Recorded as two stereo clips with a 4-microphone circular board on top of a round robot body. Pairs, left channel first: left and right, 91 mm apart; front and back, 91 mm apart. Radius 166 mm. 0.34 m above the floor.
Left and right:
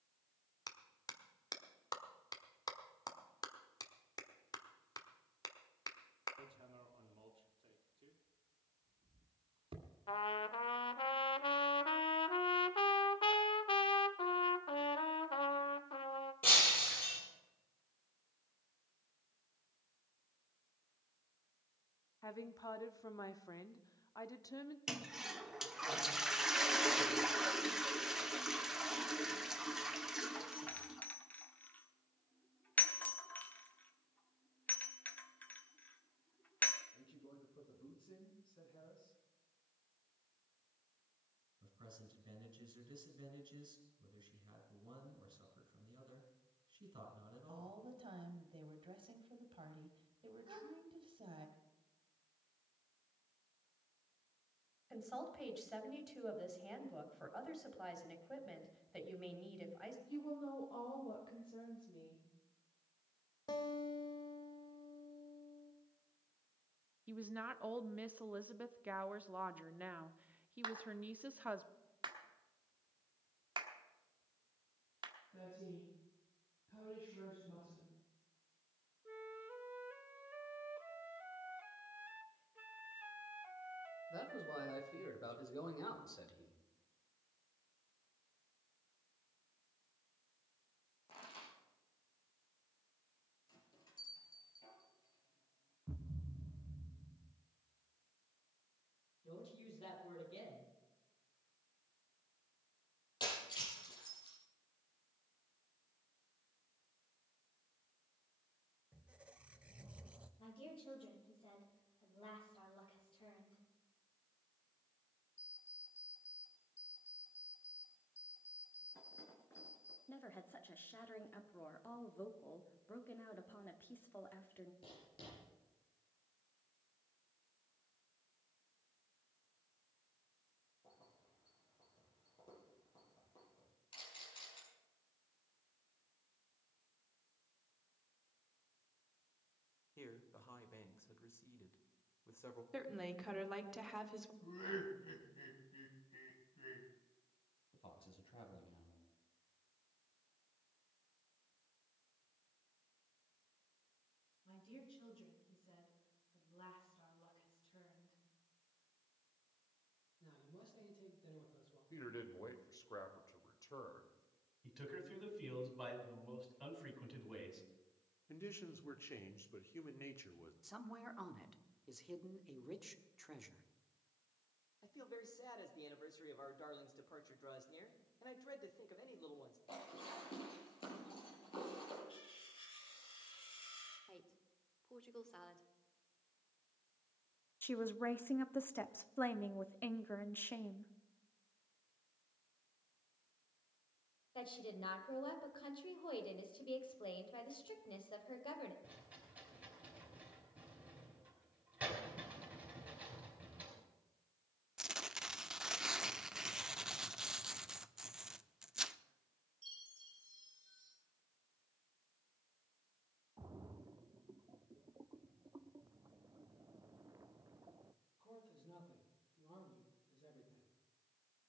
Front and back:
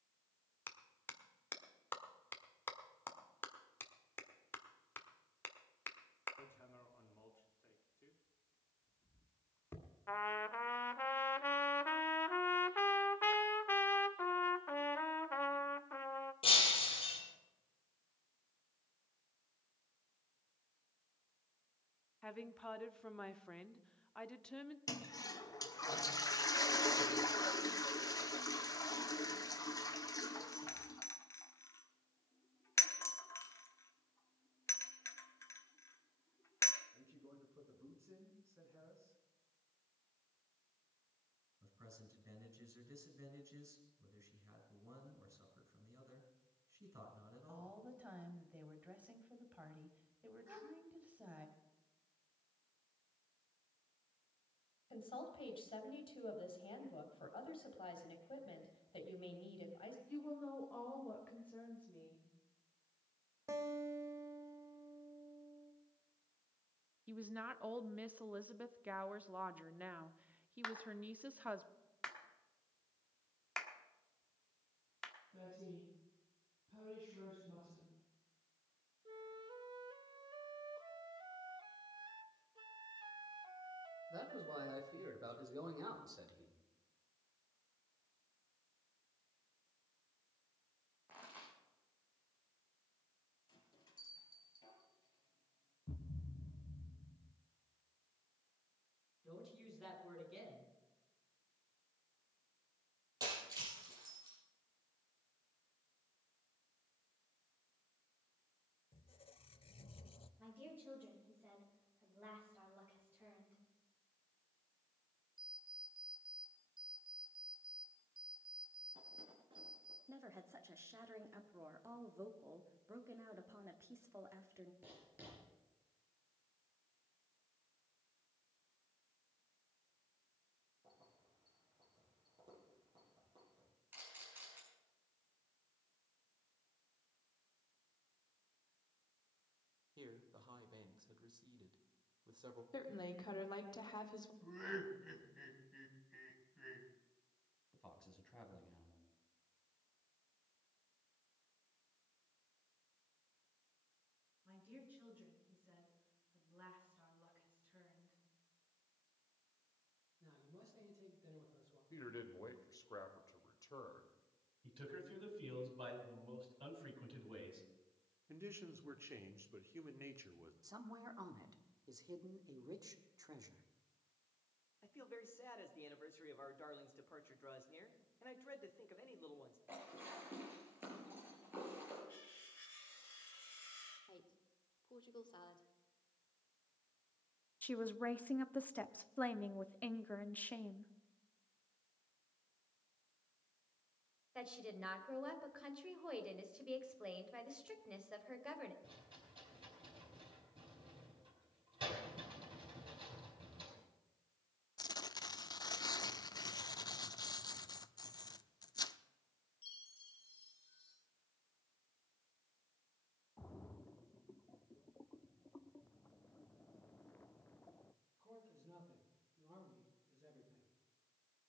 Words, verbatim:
Sledgehammer on mulch, take two. Having parted from my friend, I determined Aren't you going to put the boots in? Said Harris. Of present advantages or disadvantages, whether she had the one or suffered from the other, she thought not at all. All the time that they were dressing for the party, they were trying to decide. Consult page seventy-two of this handbook for other supplies and equipment that you may need if ice. You will know all what concerns me. He was not old Miss Elizabeth Gower's lodger now. He was her niece's husband. Betty, Polish roast mutton. That was why I feared about his going out, said he. Don't use that word again. My dear children, he said, at last our luck has turned. Never had such a shattering uproar, all vocal, broken out upon a peaceful afternoon. Here the high banks had receded, with several... Certainly Cutter liked to have his... The fox is a traveling animal. My dear children, he said, at last our luck has turned. Now, you must stay and take dinner with us while... Peter didn't wait for Scrapper to return. He took her through the fields by the most unfrequented ways. Conditions were changed, but human nature was... Somewhere on it is hidden a rich treasure. I feel very sad as the anniversary of our darling's departure draws near, and I dread to think of any little ones... Eight. Portugal salad. She was racing up the steps, flaming with anger and shame. That she did not grow up a country hoyden is to be explained by the strictness of her governance. Court is nothing. The army is everything.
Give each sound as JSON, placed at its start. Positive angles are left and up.
{"t": 0.7, "sound": "a clap", "azimuth_deg": 60, "distance_m": 1.5}
{"t": 6.4, "sound": "hammering", "azimuth_deg": -70, "distance_m": 1.5}
{"t": 10.1, "sound": "a trumpet", "azimuth_deg": 65, "distance_m": 0.6}
{"t": 16.4, "sound": "breaking glass", "azimuth_deg": 20, "distance_m": 5.0}
{"t": 22.2, "sound": "a woman speaking", "azimuth_deg": 75, "distance_m": 1.0}
{"t": 24.9, "sound": "a toilet flushing", "azimuth_deg": -10, "distance_m": 1.4}
{"t": 30.4, "sound": "a doorbell", "azimuth_deg": 30, "distance_m": 1.5}
{"t": 36.9, "sound": "a man speaking", "azimuth_deg": 120, "distance_m": 4.5}
{"t": 41.6, "sound": "a man speaking", "azimuth_deg": -125, "distance_m": 4.5}
{"t": 47.5, "sound": "a woman speaking", "azimuth_deg": -110, "distance_m": 2.5}
{"t": 50.5, "sound": "a gasp", "azimuth_deg": -120, "distance_m": 3.0}
{"t": 54.9, "sound": "a woman speaking", "azimuth_deg": 0, "distance_m": 3.0}
{"t": 60.1, "sound": "a woman speaking", "azimuth_deg": 70, "distance_m": 2.0}
{"t": 63.5, "sound": "a guitar", "azimuth_deg": 125, "distance_m": 1.7}
{"t": 67.1, "sound": "a woman speaking", "azimuth_deg": -135, "distance_m": 0.9}
{"t": 70.6, "sound": "a clap", "azimuth_deg": -85, "distance_m": 2.0}
{"t": 75.3, "sound": "a woman speaking", "azimuth_deg": 150, "distance_m": 8.0}
{"t": 79.0, "sound": "a flute", "azimuth_deg": -160, "distance_m": 0.9}
{"t": 84.1, "sound": "a man speaking", "azimuth_deg": 135, "distance_m": 2.5}
{"t": 91.1, "sound": "a pop", "azimuth_deg": 105, "distance_m": 6.0}
{"t": 93.5, "sound": "a bell", "azimuth_deg": 45, "distance_m": 4.0}
{"t": 95.9, "sound": "a thud", "azimuth_deg": -20, "distance_m": 0.9}
{"t": 99.2, "sound": "a woman speaking", "azimuth_deg": 95, "distance_m": 6.5}
{"t": 103.2, "sound": "breaking glass", "azimuth_deg": 130, "distance_m": 6.0}
{"t": 108.9, "sound": "a squeak", "azimuth_deg": -10, "distance_m": 0.7}
{"t": 110.4, "sound": "a woman speaking", "azimuth_deg": 110, "distance_m": 9.5}
{"t": 115.4, "sound": "an alarm clock", "azimuth_deg": 150, "distance_m": 3.5}
{"t": 120.1, "sound": "a woman speaking", "azimuth_deg": 140, "distance_m": 1.5}
{"t": 124.8, "sound": "writing", "azimuth_deg": 110, "distance_m": 7.0}
{"t": 130.8, "sound": "keys jangling", "azimuth_deg": 135, "distance_m": 9.0}
{"t": 133.9, "sound": "a camera shutter", "azimuth_deg": 110, "distance_m": 6.5}
{"t": 140.0, "sound": "a man speaking", "azimuth_deg": 150, "distance_m": 1.7}
{"t": 142.7, "sound": "a woman speaking", "azimuth_deg": -5, "distance_m": 1.7}
{"t": 144.4, "sound": "laughter", "azimuth_deg": 95, "distance_m": 3.5}
{"t": 147.7, "sound": "a man speaking", "azimuth_deg": 80, "distance_m": 3.0}
{"t": 154.4, "sound": "a woman speaking", "azimuth_deg": 110, "distance_m": 7.5}
{"t": 160.2, "sound": "a man speaking", "azimuth_deg": 125, "distance_m": 7.5}
{"t": 161.9, "sound": "a man speaking", "azimuth_deg": 45, "distance_m": 2.0}
{"t": 164.6, "sound": "a man speaking", "azimuth_deg": -175, "distance_m": 4.5}
{"t": 168.3, "sound": "a man speaking", "azimuth_deg": 135, "distance_m": 1.6}
{"t": 170.6, "sound": "a woman speaking", "azimuth_deg": 180, "distance_m": 1.6}
{"t": 174.8, "sound": "a man speaking", "azimuth_deg": 60, "distance_m": 1.8}
{"t": 179.7, "sound": "dishes clattering", "azimuth_deg": 110, "distance_m": 6.5}
{"t": 182.1, "sound": "cutlery clinking", "azimuth_deg": 70, "distance_m": 5.0}
{"t": 184.1, "sound": "a woman speaking", "azimuth_deg": 10, "distance_m": 1.5}
{"t": 187.6, "sound": "a woman speaking", "azimuth_deg": 50, "distance_m": 0.9}
{"t": 194.3, "sound": "a woman speaking", "azimuth_deg": 100, "distance_m": 2.0}
{"t": 198.8, "sound": "a rattle", "azimuth_deg": -165, "distance_m": 4.5}
{"t": 204.8, "sound": "tearing paper", "azimuth_deg": -10, "distance_m": 0.6}
{"t": 209.6, "sound": "a chime", "azimuth_deg": 5, "distance_m": 3.5}
{"t": 213.4, "sound": "a splash", "azimuth_deg": -60, "distance_m": 0.6}
{"t": 218.2, "sound": "a man speaking", "azimuth_deg": 120, "distance_m": 7.5}